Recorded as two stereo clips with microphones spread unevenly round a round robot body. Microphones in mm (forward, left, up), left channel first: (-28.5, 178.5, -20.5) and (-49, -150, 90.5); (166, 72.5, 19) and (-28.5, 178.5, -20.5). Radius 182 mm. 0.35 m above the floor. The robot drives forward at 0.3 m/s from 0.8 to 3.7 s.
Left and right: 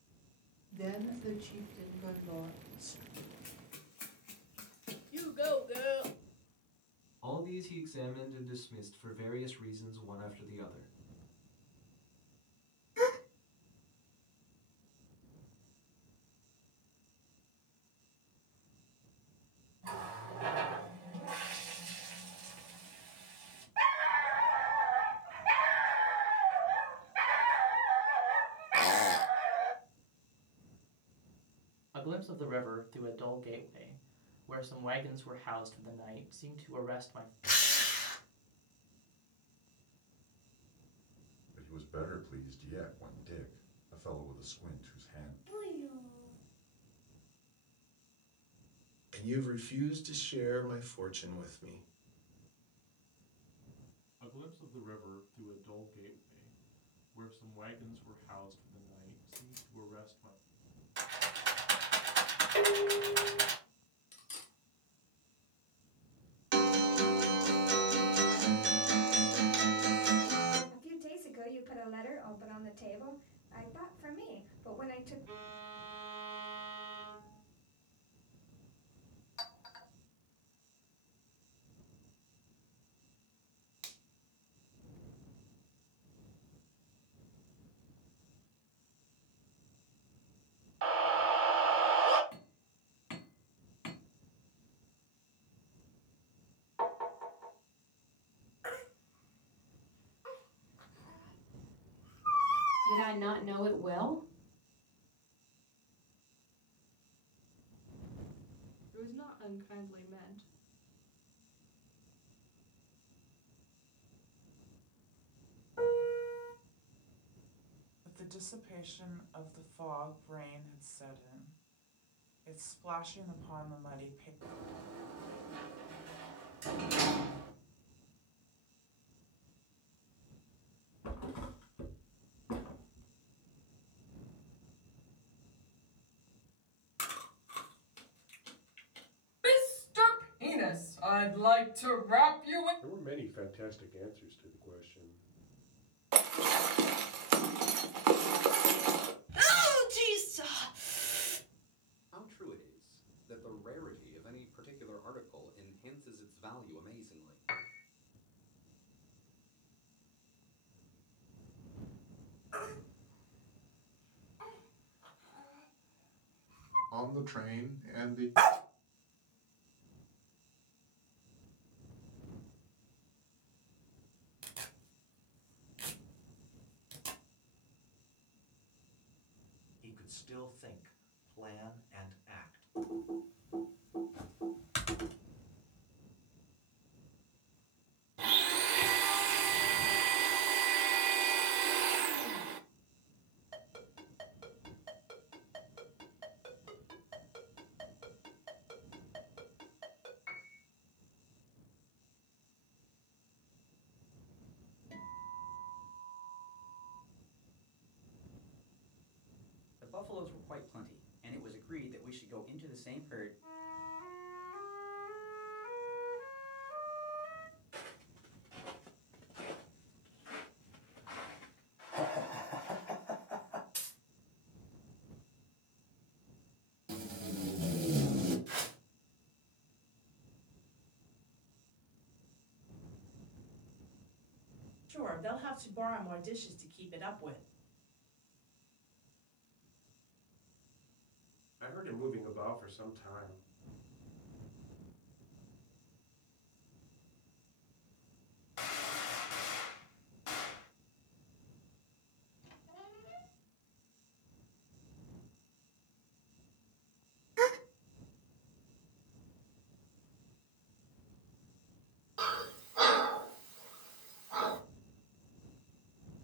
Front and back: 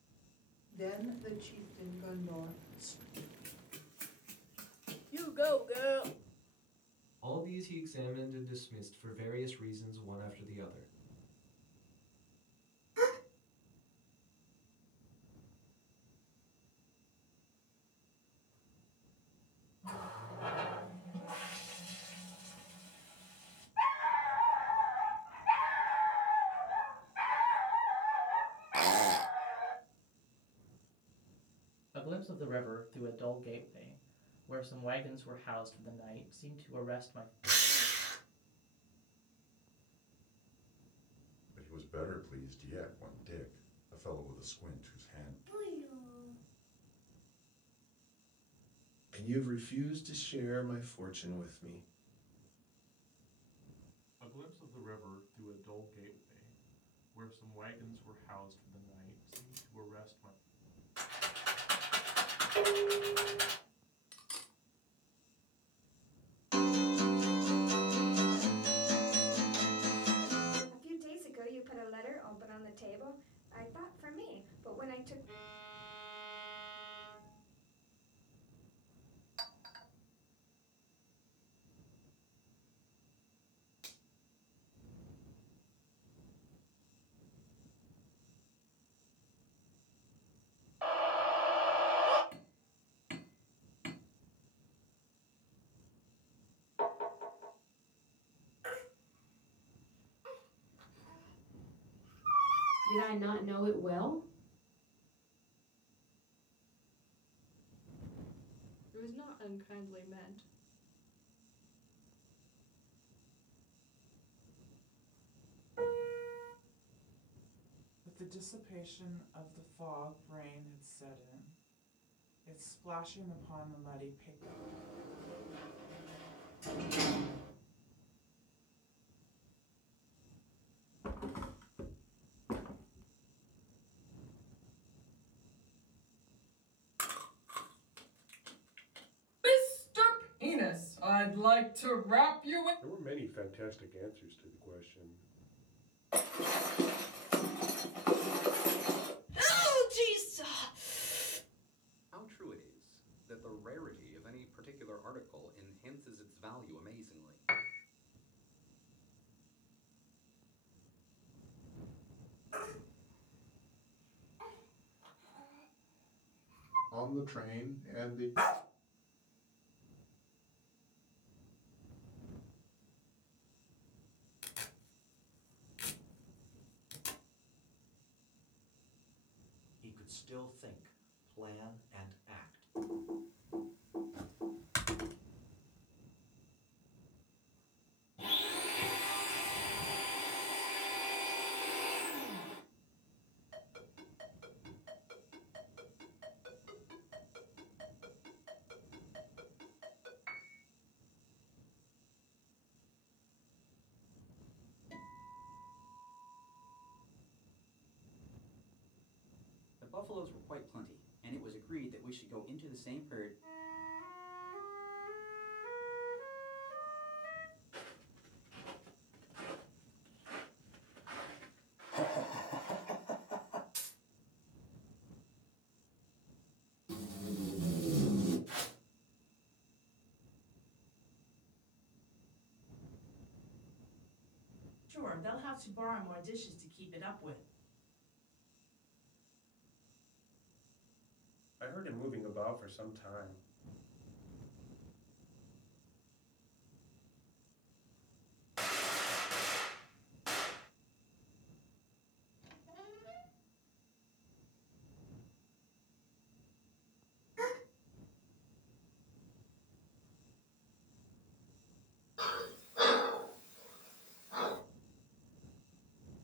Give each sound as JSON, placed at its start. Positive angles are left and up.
{"t": 0.7, "sound": "a woman speaking", "azimuth_deg": 15, "distance_m": 1.7}
{"t": 3.1, "sound": "running footsteps", "azimuth_deg": 95, "distance_m": 2.0}
{"t": 5.1, "sound": "a child speaking", "azimuth_deg": 60, "distance_m": 0.5}
{"t": 7.2, "sound": "a man speaking", "azimuth_deg": 100, "distance_m": 2.5}
{"t": 13.0, "sound": "a gasp", "azimuth_deg": 155, "distance_m": 1.1}
{"t": 19.8, "sound": "a running tap", "azimuth_deg": -115, "distance_m": 1.4}
{"t": 23.8, "sound": "a dog barking", "azimuth_deg": -105, "distance_m": 0.6}
{"t": 28.7, "sound": "a squeak", "azimuth_deg": 130, "distance_m": 0.5}
{"t": 31.9, "sound": "a man speaking", "azimuth_deg": -85, "distance_m": 0.9}
{"t": 37.4, "sound": "a drill", "azimuth_deg": 135, "distance_m": 1.1}
{"t": 41.6, "sound": "a man speaking", "azimuth_deg": 55, "distance_m": 2.5}
{"t": 45.5, "sound": "a child speaking", "azimuth_deg": 145, "distance_m": 1.6}
{"t": 49.1, "sound": "a man speaking", "azimuth_deg": -140, "distance_m": 1.1}
{"t": 54.2, "sound": "a man speaking", "azimuth_deg": 60, "distance_m": 2.5}
{"t": 59.3, "sound": "a camera shutter", "azimuth_deg": 115, "distance_m": 1.0}
{"t": 61.0, "sound": "a rattle", "azimuth_deg": -155, "distance_m": 1.2}
{"t": 62.5, "sound": "dishes clattering", "azimuth_deg": -160, "distance_m": 1.6}
{"t": 64.1, "sound": "cutlery clinking", "azimuth_deg": 65, "distance_m": 0.7}
{"t": 66.5, "sound": "a guitar", "azimuth_deg": -160, "distance_m": 0.9}
{"t": 70.7, "sound": "a woman speaking", "azimuth_deg": 100, "distance_m": 1.4}
{"t": 75.3, "sound": "a violin", "azimuth_deg": -130, "distance_m": 1.9}
{"t": 79.4, "sound": "a clink", "azimuth_deg": 100, "distance_m": 1.2}
{"t": 83.8, "sound": "a finger snap", "azimuth_deg": -110, "distance_m": 1.2}
{"t": 90.8, "sound": "a scream", "azimuth_deg": -145, "distance_m": 0.9}
{"t": 92.3, "sound": "hammering", "azimuth_deg": 105, "distance_m": 2.5}
{"t": 96.8, "sound": "tapping", "azimuth_deg": 20, "distance_m": 0.9}
{"t": 98.6, "sound": "a baby crying", "azimuth_deg": 135, "distance_m": 1.0}
{"t": 102.8, "sound": "a woman speaking", "azimuth_deg": -115, "distance_m": 1.6}
{"t": 108.9, "sound": "a woman speaking", "azimuth_deg": 40, "distance_m": 1.3}
{"t": 115.8, "sound": "a piano", "azimuth_deg": 140, "distance_m": 1.7}
{"t": 118.0, "sound": "a woman speaking", "azimuth_deg": -135, "distance_m": 1.5}
{"t": 124.4, "sound": "a sliding door", "azimuth_deg": -145, "distance_m": 1.5}
{"t": 131.0, "sound": "a thud", "azimuth_deg": 50, "distance_m": 1.4}
{"t": 137.0, "sound": "chewing", "azimuth_deg": 90, "distance_m": 1.3}
{"t": 139.4, "sound": "a shout", "azimuth_deg": 105, "distance_m": 2.0}
{"t": 142.8, "sound": "a man speaking", "azimuth_deg": 60, "distance_m": 1.0}
{"t": 146.1, "sound": "dishes clattering", "azimuth_deg": -125, "distance_m": 0.7}
{"t": 149.3, "sound": "a shout", "azimuth_deg": -80, "distance_m": 0.8}
{"t": 152.1, "sound": "a man speaking", "azimuth_deg": 90, "distance_m": 0.9}
{"t": 157.5, "sound": "a piano", "azimuth_deg": 60, "distance_m": 0.5}
{"t": 162.5, "sound": "a baby crying", "azimuth_deg": 100, "distance_m": 1.8}
{"t": 166.9, "sound": "a man speaking", "azimuth_deg": -110, "distance_m": 1.3}
{"t": 168.4, "sound": "a dog barking", "azimuth_deg": -95, "distance_m": 0.7}
{"t": 174.4, "sound": "tearing paper", "azimuth_deg": -5, "distance_m": 0.5}
{"t": 179.8, "sound": "a man speaking", "azimuth_deg": 110, "distance_m": 1.0}
{"t": 182.8, "sound": "typing on a keyboard", "azimuth_deg": 55, "distance_m": 1.0}
{"t": 184.1, "sound": "a bird", "azimuth_deg": 80, "distance_m": 1.3}
{"t": 188.2, "sound": "a blender", "azimuth_deg": -100, "distance_m": 0.6}
{"t": 193.5, "sound": "a ringtone", "azimuth_deg": 180, "distance_m": 2.0}
{"t": 200.3, "sound": "a piano", "azimuth_deg": 70, "distance_m": 2.0}
{"t": 204.9, "sound": "a guitar", "azimuth_deg": 80, "distance_m": 1.2}
{"t": 209.8, "sound": "a man speaking", "azimuth_deg": 40, "distance_m": 0.9}
{"t": 213.4, "sound": "a flute", "azimuth_deg": 90, "distance_m": 2.5}
{"t": 217.7, "sound": "footsteps", "azimuth_deg": -150, "distance_m": 1.4}
{"t": 221.9, "sound": "laughter", "azimuth_deg": 40, "distance_m": 0.9}
{"t": 223.7, "sound": "a dropped coin", "azimuth_deg": 165, "distance_m": 1.5}
{"t": 226.9, "sound": "tape being pulled", "azimuth_deg": -160, "distance_m": 0.8}
{"t": 228.5, "sound": "a whoosh", "azimuth_deg": -160, "distance_m": 1.4}
{"t": 234.9, "sound": "a woman speaking", "azimuth_deg": -175, "distance_m": 2.0}
{"t": 241.6, "sound": "a man speaking", "azimuth_deg": 50, "distance_m": 1.9}
{"t": 248.6, "sound": "a gunshot", "azimuth_deg": 65, "distance_m": 0.5}
{"t": 252.4, "sound": "a squeak", "azimuth_deg": 45, "distance_m": 1.3}
{"t": 257.4, "sound": "a gasp", "azimuth_deg": -120, "distance_m": 0.5}
{"t": 262.2, "sound": "breathing", "azimuth_deg": -100, "distance_m": 1.2}